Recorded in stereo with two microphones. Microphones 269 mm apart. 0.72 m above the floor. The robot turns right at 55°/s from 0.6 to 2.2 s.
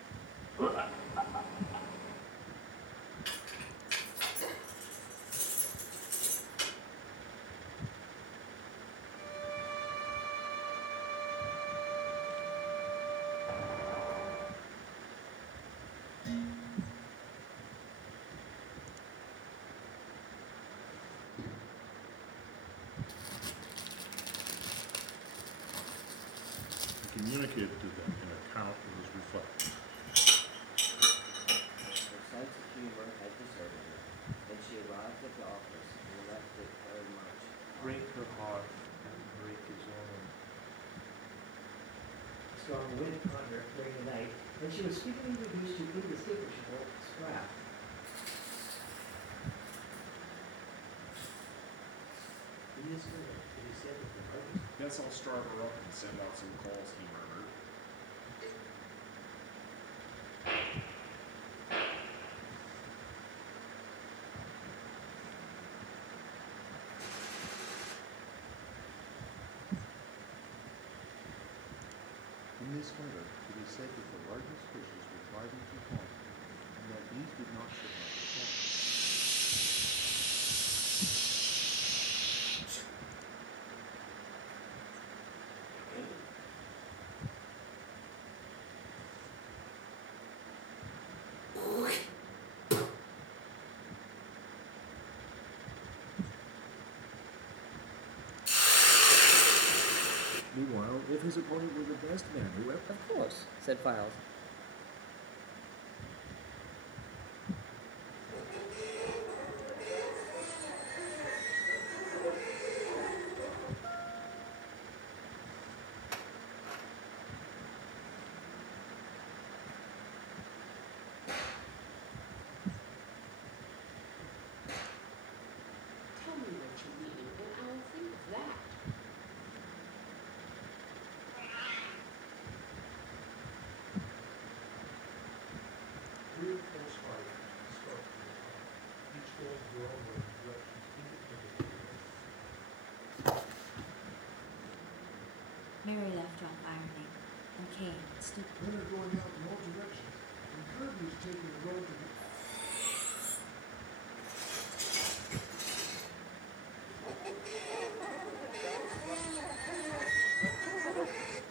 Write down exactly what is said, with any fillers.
Communicate to them in a count that was reflected. Her sense of humor had deserted her. When she arrived at the office, he left it very much. Break her heart and break his own. Strong wind caught her during the night, and she was speedily reduced to indistinguishable scrap. He is good. Did he say that the right? Guess I'll start her up and send out some calls, he murmured. In this letter, it is said that the largest fishes were driving too hard, and that these did not survive the fall. Meanwhile, if his opponent were the best man who ever... Of course, said Files. Tell me what you mean, and I will think of that. Three close fighters start to the top, each going their own way in directions independent of the Mary left off ironing, and came and stood. Men are going out in all directions, and Kirby is taking the road to the...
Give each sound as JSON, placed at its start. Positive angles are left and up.
{"t": 0.6, "sound": "laughter", "side_deg": -5, "distance_m": 1.2}
{"t": 3.2, "sound": "keys jangling", "side_deg": 70, "distance_m": 7.0}
{"t": 5.7, "sound": "ticking", "side_deg": 75, "distance_m": 0.5}
{"t": 9.1, "sound": "a violin", "side_deg": 35, "distance_m": 5.0}
{"t": 13.5, "sound": "an explosion", "side_deg": 10, "distance_m": 1.5}
{"t": 16.2, "sound": "dishes clattering", "side_deg": 50, "distance_m": 3.5}
{"t": 21.4, "sound": "an explosion", "side_deg": -10, "distance_m": 4.5}
{"t": 23.1, "sound": "a crack", "side_deg": 15, "distance_m": 0.7}
{"t": 27.0, "sound": "a man speaking", "side_deg": -55, "distance_m": 1.1}
{"t": 29.6, "sound": "a rattle", "side_deg": 25, "distance_m": 4.0}
{"t": 32.1, "sound": "a man speaking", "side_deg": 25, "distance_m": 1.7}
{"t": 37.8, "sound": "a man speaking", "side_deg": -5, "distance_m": 1.8}
{"t": 42.5, "sound": "a man speaking", "side_deg": 25, "distance_m": 3.0}
{"t": 48.0, "sound": "chewing", "side_deg": 40, "distance_m": 5.0}
{"t": 52.8, "sound": "a man speaking", "side_deg": 80, "distance_m": 7.5}
{"t": 54.8, "sound": "a man speaking", "side_deg": 45, "distance_m": 1.6}
{"t": 58.4, "sound": "a cowbell", "side_deg": 70, "distance_m": 7.0}
{"t": 60.5, "sound": "a gunshot", "side_deg": 40, "distance_m": 6.0}
{"t": 67.0, "sound": "a gunshot", "side_deg": 40, "distance_m": 2.5}
{"t": 72.6, "sound": "a man speaking", "side_deg": -15, "distance_m": 1.3}
{"t": 77.7, "sound": "frying", "side_deg": 70, "distance_m": 6.0}
{"t": 82.7, "sound": "a sneeze", "side_deg": 25, "distance_m": 4.0}
{"t": 85.7, "sound": "a cough", "side_deg": 35, "distance_m": 4.0}
{"t": 91.5, "sound": "throat clearing", "side_deg": 80, "distance_m": 1.7}
{"t": 98.5, "sound": "a hiss", "side_deg": 70, "distance_m": 0.7}
{"t": 100.5, "sound": "a man speaking", "side_deg": -55, "distance_m": 0.8}
{"t": 102.9, "sound": "a man speaking", "side_deg": -40, "distance_m": 0.6}
{"t": 108.2, "sound": "a squeak", "side_deg": 35, "distance_m": 6.5}
{"t": 113.8, "sound": "a guitar", "side_deg": 55, "distance_m": 7.5}
{"t": 116.1, "sound": "a clink", "side_deg": -70, "distance_m": 1.3}
{"t": 121.3, "sound": "a gunshot", "side_deg": 40, "distance_m": 1.3}
{"t": 126.2, "sound": "a woman speaking", "side_deg": -35, "distance_m": 2.5}
{"t": 131.3, "sound": "a cat meowing", "side_deg": 60, "distance_m": 8.5}
{"t": 136.3, "sound": "a man speaking", "side_deg": 80, "distance_m": 7.0}
{"t": 141.6, "sound": "a thud", "side_deg": -60, "distance_m": 1.1}
{"t": 145.8, "sound": "a woman speaking", "side_deg": 60, "distance_m": 1.1}
{"t": 148.6, "sound": "a man speaking", "side_deg": 50, "distance_m": 5.0}
{"t": 152.2, "sound": "cutlery clinking", "side_deg": 85, "distance_m": 8.5}
{"t": 154.2, "sound": "dishes clattering", "side_deg": 10, "distance_m": 4.5}
{"t": 156.9, "sound": "a squeak", "side_deg": 5, "distance_m": 0.6}